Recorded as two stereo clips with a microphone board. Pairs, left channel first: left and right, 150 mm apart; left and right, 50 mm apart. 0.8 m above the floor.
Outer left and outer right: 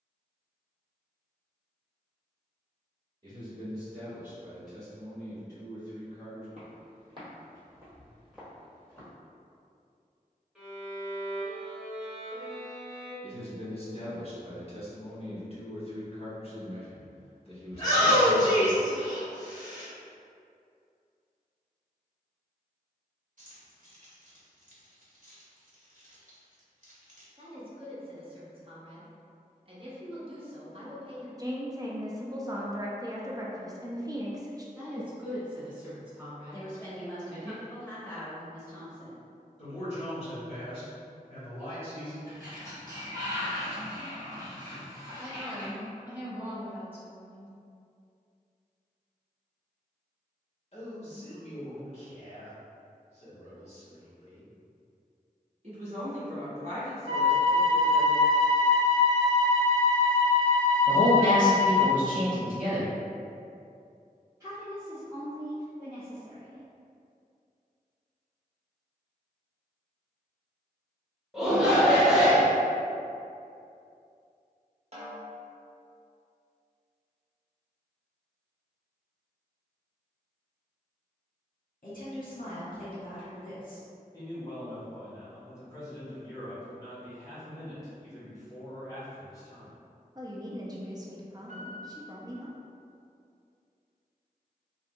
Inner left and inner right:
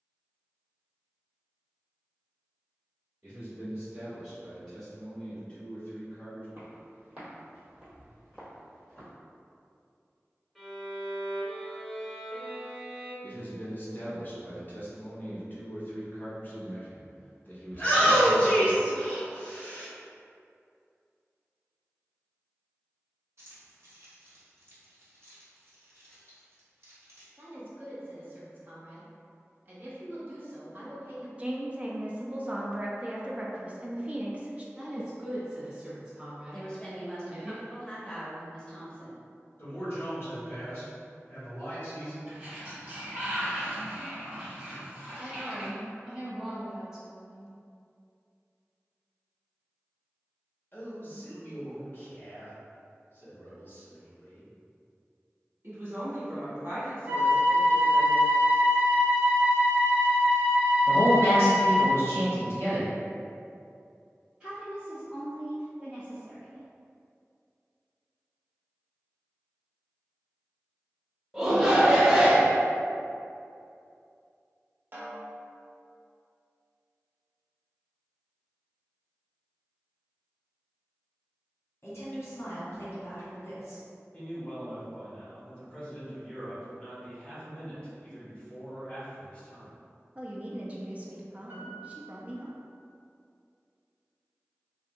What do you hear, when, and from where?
3.2 s a man speaking: 35° right (ahead or behind), 1.6 m; by 6.5 s 45° left (ahead or behind), 1.5 m
6.6 s footsteps: 50° right (ahead or behind), 1.6 m; by 9.1 s 15° left (ahead or behind), 2 m
10.6 s a violin: centre (ahead or behind), 1.6 m
13.2 s a man speaking: 40° left (ahead or behind), 0.9 m
17.7 s a shout: 25° left (ahead or behind), 1.5 m
23.4 s keys jangling: 60° right (ahead or behind), 1.0 m
27.4 s a woman speaking: 40° right (ahead or behind), 0.9 m
31.4 s a woman speaking: 25° right (ahead or behind), 0.5 m
34.8 s a woman speaking: 10° right (ahead or behind), 1.0 m
36.5 s a woman speaking: 15° left (ahead or behind), 0.7 m
39.6 s a man speaking: 40° left (ahead or behind), 1.9 m
42.3 s a sliding door: 25° right (ahead or behind), 1.2 m
45.2 s a woman speaking: 15° right (ahead or behind), 1.2 m
50.7 s a man speaking: 45° left (ahead or behind), 1.4 m
55.6 s a woman speaking: 45° right (ahead or behind), 1.6 m
57.1 s a flute: 35° right (ahead or behind), 1.5 m
60.9 s a man speaking: 60° left (ahead or behind), 1.8 m
64.4 s a woman speaking: 15° right (ahead or behind), 1.3 m
71.3 s a shout: 5° right (ahead or behind), 0.7 m
74.9 s a snare drum: 45° right (ahead or behind), 0.7 m
81.8 s a woman speaking: 65° left (ahead or behind), 1.8 m
84.1 s a man speaking: 20° left (ahead or behind), 1.3 m
90.2 s a woman speaking: 25° right (ahead or behind), 0.5 m
91.5 s a piano: 55° right (ahead or behind), 0.7 m